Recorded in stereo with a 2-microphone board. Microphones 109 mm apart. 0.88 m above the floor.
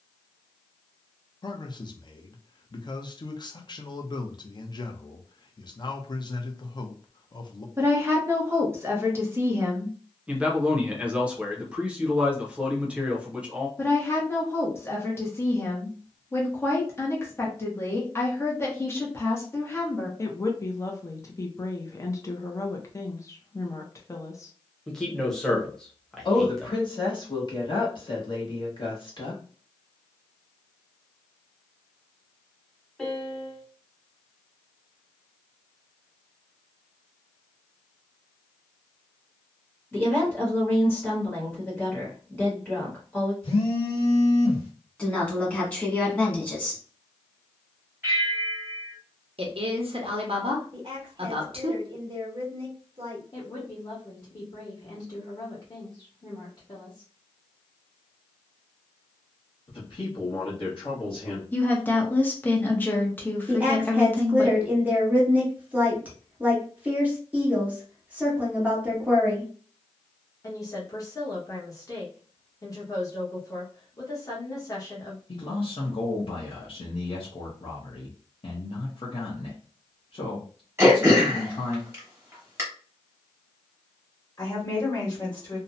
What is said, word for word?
Progress is made because to exceptional ability in general is now presented the hope of... But I had no hopes ever to see him. In Babylonia, as elsewhere, the priests utilized the floating material for which all... But I had no hopes ever to see him, when quite unexpectedly I heard that he should pass through Hamburg. It would be lovely to be brave and do heroic things, remarked Phyllis. We keep no servants. I oh, hate the them. Princess will get up, said Lady Augusta. The event of Lorraine stumbling through the gutter, dead drunk, always... Do not look at trivial advantages. It is, said Ali Baba, the about two... in their rhythmic flight. It would be lovely to be brave and do heroic things, remarked Phyllis. The people wanted their troubles handled. You have doubtless been adjured to forget everything but... The axe heads glittered in their rhythmic flight, like fierce eagles circling about their quarry. And you said Priscilla by mistake, interposed Oglethorpe, with a sudden accession of... He'd lost some gold by us in the escort robbery, and not forgotten it. So, let's see if we can try... I have made arrangements to...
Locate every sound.
1.4 s a man speaking: 45° left (ahead or behind), 0.6 m
7.8 s a woman speaking: 25° right (ahead or behind), 0.8 m
10.3 s a man speaking: 10° right (ahead or behind), 0.7 m
13.8 s a woman speaking: 20° left (ahead or behind), 0.9 m
20.2 s a woman speaking: 30° left (ahead or behind), 0.6 m
24.9 s a man speaking: 5° left (ahead or behind), 0.8 m
26.2 s a woman speaking: 45° left (ahead or behind), 1.4 m
33.0 s a piano: 5° left (ahead or behind), 1.2 m
39.9 s a woman speaking: 15° left (ahead or behind), 1.2 m
43.4 s a phone buzzing: 55° left (ahead or behind), 1.4 m
45.0 s a woman speaking: 15° left (ahead or behind), 1.3 m
48.0 s a bell: 20° right (ahead or behind), 1.4 m
49.4 s a woman speaking: 60° right (ahead or behind), 0.8 m
50.7 s a woman speaking: 45° right (ahead or behind), 1.0 m
53.3 s a woman speaking: 35° left (ahead or behind), 1.0 m
59.7 s a man speaking: 50° left (ahead or behind), 1.0 m
61.5 s a woman speaking: 15° left (ahead or behind), 0.7 m
63.5 s a woman speaking: 15° right (ahead or behind), 1.1 m
70.4 s a woman speaking: 30° left (ahead or behind), 1.0 m
75.3 s a man speaking: 55° left (ahead or behind), 0.8 m
80.8 s throat clearing: 25° right (ahead or behind), 1.3 m
84.4 s a woman speaking: 30° left (ahead or behind), 1.1 m